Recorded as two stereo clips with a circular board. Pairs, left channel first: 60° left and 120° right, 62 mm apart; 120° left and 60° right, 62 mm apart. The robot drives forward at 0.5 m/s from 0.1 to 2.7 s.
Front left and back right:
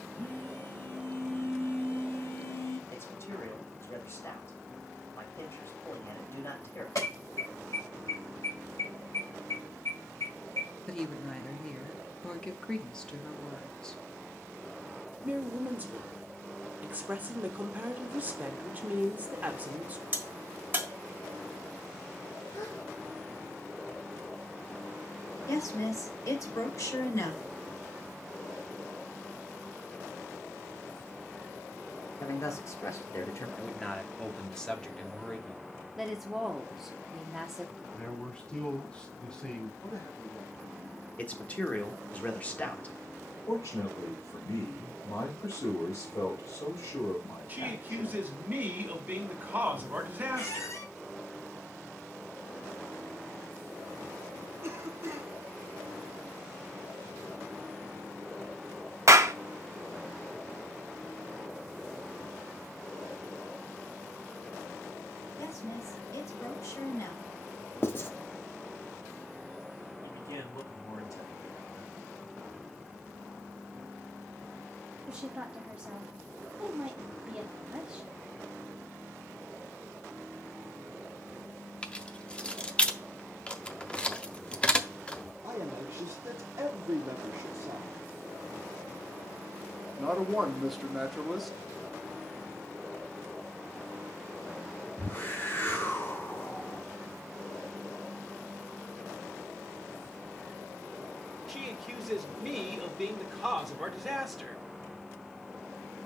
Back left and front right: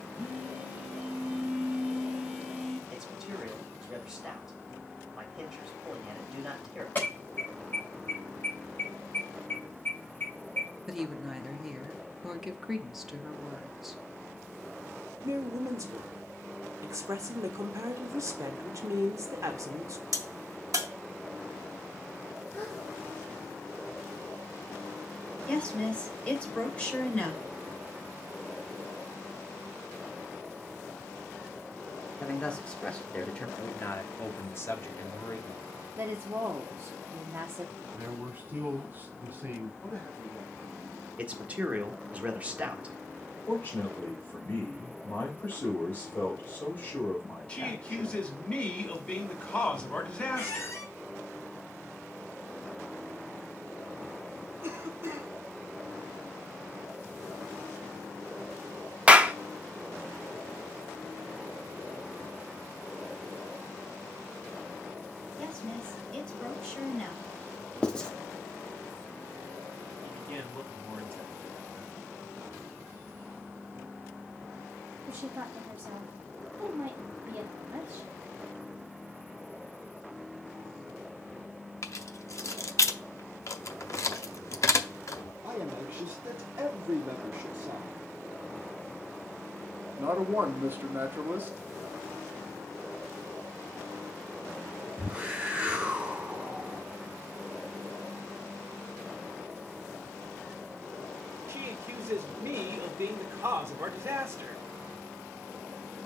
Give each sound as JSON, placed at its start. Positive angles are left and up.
{"t": 0.2, "sound": "a phone buzzing", "azimuth_deg": 10, "distance_m": 1.8}
{"t": 2.9, "sound": "a man speaking", "azimuth_deg": 25, "distance_m": 3.5}
{"t": 7.0, "sound": "an alarm", "azimuth_deg": 65, "distance_m": 3.5}
{"t": 10.9, "sound": "a woman speaking", "azimuth_deg": 15, "distance_m": 0.7}
{"t": 15.2, "sound": "a woman speaking", "azimuth_deg": -65, "distance_m": 1.2}
{"t": 20.1, "sound": "a crack", "azimuth_deg": -65, "distance_m": 1.2}
{"t": 22.5, "sound": "a gasp", "azimuth_deg": 50, "distance_m": 2.5}
{"t": 25.5, "sound": "a woman speaking", "azimuth_deg": 50, "distance_m": 2.0}
{"t": 32.2, "sound": "a man speaking", "azimuth_deg": 50, "distance_m": 1.1}
{"t": 33.6, "sound": "a man speaking", "azimuth_deg": 130, "distance_m": 1.0}
{"t": 36.0, "sound": "a woman speaking", "azimuth_deg": -35, "distance_m": 0.8}
{"t": 37.9, "sound": "a man speaking", "azimuth_deg": -15, "distance_m": 2.0}
{"t": 39.8, "sound": "a man speaking", "azimuth_deg": 65, "distance_m": 3.0}
{"t": 41.2, "sound": "a man speaking", "azimuth_deg": 0, "distance_m": 1.3}
{"t": 43.5, "sound": "a man speaking", "azimuth_deg": 65, "distance_m": 3.0}
{"t": 47.5, "sound": "a man speaking", "azimuth_deg": -175, "distance_m": 2.0}
{"t": 50.3, "sound": "a squeak", "azimuth_deg": 80, "distance_m": 1.7}
{"t": 54.6, "sound": "a cough", "azimuth_deg": -95, "distance_m": 2.5}
{"t": 59.1, "sound": "a clap", "azimuth_deg": -120, "distance_m": 0.5}
{"t": 65.4, "sound": "a woman speaking", "azimuth_deg": 45, "distance_m": 3.0}
{"t": 67.8, "sound": "writing", "azimuth_deg": 55, "distance_m": 0.9}
{"t": 70.0, "sound": "a man speaking", "azimuth_deg": 60, "distance_m": 3.5}
{"t": 75.1, "sound": "a woman speaking", "azimuth_deg": -65, "distance_m": 0.9}
{"t": 81.8, "sound": "keys jangling", "azimuth_deg": 125, "distance_m": 0.6}
{"t": 85.4, "sound": "a man speaking", "azimuth_deg": -100, "distance_m": 1.0}
{"t": 90.0, "sound": "a man speaking", "azimuth_deg": -30, "distance_m": 1.2}
{"t": 95.0, "sound": "a whoosh", "azimuth_deg": 10, "distance_m": 2.0}
{"t": 101.5, "sound": "a man speaking", "azimuth_deg": -35, "distance_m": 1.4}